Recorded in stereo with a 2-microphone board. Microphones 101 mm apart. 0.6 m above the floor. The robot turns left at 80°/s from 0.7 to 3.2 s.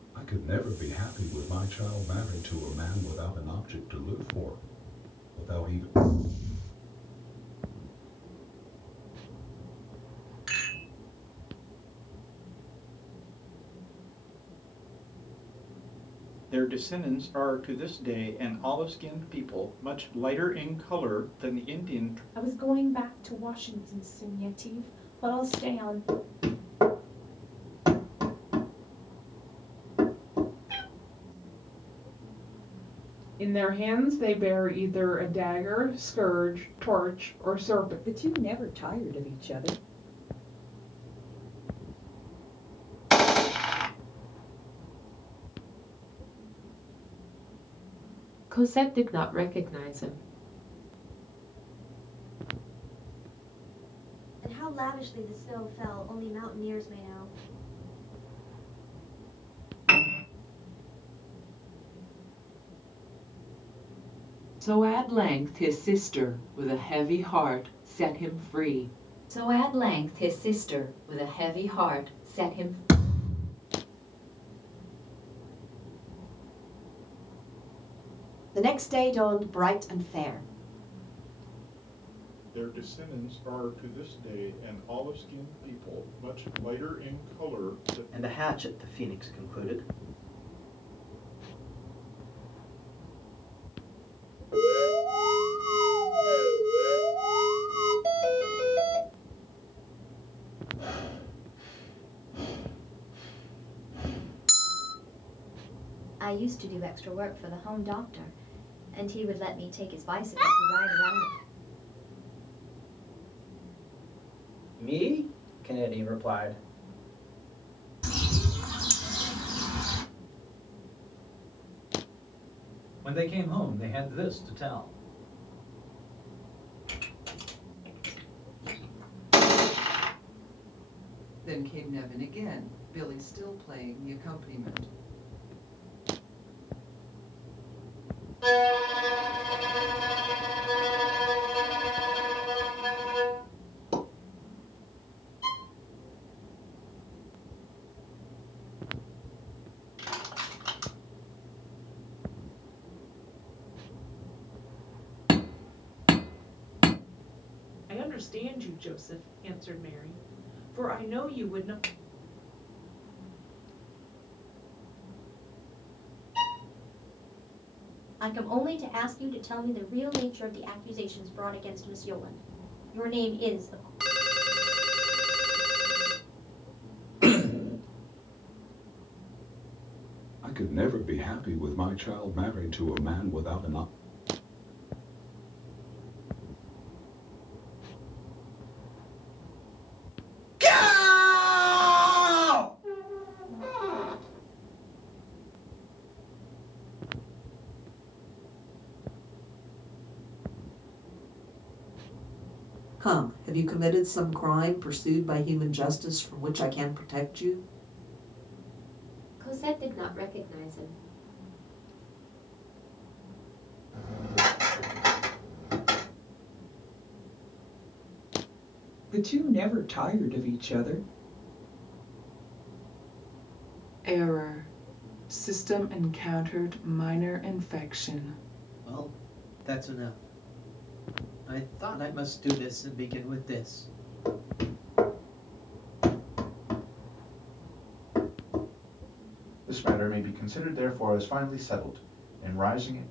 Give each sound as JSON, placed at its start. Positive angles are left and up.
{"t": 0.1, "sound": "a man speaking", "azimuth_deg": 155, "distance_m": 1.7}
{"t": 6.0, "sound": "an explosion", "side_deg": -40, "distance_m": 1.3}
{"t": 10.5, "sound": "a rattle", "side_deg": -5, "distance_m": 1.5}
{"t": 16.5, "sound": "a man speaking", "side_deg": -10, "distance_m": 0.6}
{"t": 22.4, "sound": "a woman speaking", "side_deg": 15, "distance_m": 1.3}
{"t": 26.1, "sound": "knocking", "side_deg": -40, "distance_m": 0.7}
{"t": 30.7, "sound": "a cat meowing", "side_deg": -35, "distance_m": 0.7}
{"t": 33.4, "sound": "a woman speaking", "side_deg": -20, "distance_m": 1.1}
{"t": 38.0, "sound": "a woman speaking", "side_deg": 25, "distance_m": 1.3}
{"t": 43.1, "sound": "a gunshot", "side_deg": 0, "distance_m": 0.6}
{"t": 48.5, "sound": "a woman speaking", "side_deg": -15, "distance_m": 0.6}
{"t": 54.4, "sound": "a woman speaking", "side_deg": 25, "distance_m": 1.1}
{"t": 59.9, "sound": "a piano", "side_deg": -20, "distance_m": 1.5}
{"t": 64.6, "sound": "a woman speaking", "side_deg": 0, "distance_m": 1.0}
{"t": 69.3, "sound": "a woman speaking", "side_deg": -40, "distance_m": 1.5}
{"t": 72.9, "sound": "a thud", "side_deg": -20, "distance_m": 1.1}
{"t": 78.5, "sound": "a woman speaking", "side_deg": 5, "distance_m": 0.8}
{"t": 82.5, "sound": "a man speaking", "side_deg": -65, "distance_m": 1.2}
{"t": 88.1, "sound": "a man speaking", "side_deg": -15, "distance_m": 0.8}
{"t": 94.5, "sound": "an alarm", "side_deg": -35, "distance_m": 1.9}
{"t": 98.0, "sound": "a doorbell", "side_deg": -35, "distance_m": 1.4}
{"t": 100.8, "sound": "breathing", "side_deg": 35, "distance_m": 0.8}
{"t": 104.5, "sound": "a bell", "side_deg": 0, "distance_m": 0.9}
{"t": 106.2, "sound": "a woman speaking", "side_deg": -25, "distance_m": 0.8}
{"t": 110.4, "sound": "a baby crying", "side_deg": 5, "distance_m": 0.8}
{"t": 114.8, "sound": "a man speaking", "side_deg": 5, "distance_m": 1.3}
{"t": 118.0, "sound": "a bird", "side_deg": -55, "distance_m": 1.6}
{"t": 123.0, "sound": "a man speaking", "side_deg": -15, "distance_m": 1.4}
{"t": 126.8, "sound": "a pop", "side_deg": -55, "distance_m": 1.4}
{"t": 129.3, "sound": "a gunshot", "side_deg": -75, "distance_m": 1.1}
{"t": 131.4, "sound": "a woman speaking", "side_deg": -20, "distance_m": 1.4}
{"t": 138.4, "sound": "a violin", "side_deg": 5, "distance_m": 1.4}
{"t": 143.9, "sound": "a pop", "side_deg": -70, "distance_m": 1.2}
{"t": 145.4, "sound": "a violin", "side_deg": 30, "distance_m": 0.7}
{"t": 150.0, "sound": "crushing", "side_deg": -30, "distance_m": 1.7}
{"t": 155.3, "sound": "hammering", "side_deg": -50, "distance_m": 0.5}
{"t": 157.9, "sound": "a woman speaking", "side_deg": -10, "distance_m": 1.4}
{"t": 161.8, "sound": "a finger snap", "side_deg": 15, "distance_m": 0.5}
{"t": 166.3, "sound": "a violin", "side_deg": -10, "distance_m": 0.8}
{"t": 168.2, "sound": "a woman speaking", "side_deg": -35, "distance_m": 1.3}
{"t": 174.0, "sound": "a ringtone", "side_deg": -5, "distance_m": 0.6}
{"t": 177.2, "sound": "throat clearing", "side_deg": -35, "distance_m": 1.4}
{"t": 180.4, "sound": "a man speaking", "side_deg": -15, "distance_m": 1.0}
{"t": 190.6, "sound": "a scream", "side_deg": -10, "distance_m": 1.4}
{"t": 192.8, "sound": "a squeak", "side_deg": 0, "distance_m": 0.6}
{"t": 203.0, "sound": "a woman speaking", "side_deg": -50, "distance_m": 1.1}
{"t": 209.4, "sound": "a woman speaking", "side_deg": -30, "distance_m": 1.7}
{"t": 213.9, "sound": "dishes clattering", "side_deg": -35, "distance_m": 0.7}
{"t": 219.1, "sound": "a woman speaking", "side_deg": 5, "distance_m": 1.4}
{"t": 224.0, "sound": "a woman speaking", "side_deg": -5, "distance_m": 0.5}
{"t": 228.8, "sound": "a man speaking", "side_deg": 30, "distance_m": 0.8}
{"t": 234.2, "sound": "knocking", "side_deg": 30, "distance_m": 0.6}
{"t": 239.7, "sound": "a man speaking", "side_deg": -40, "distance_m": 1.6}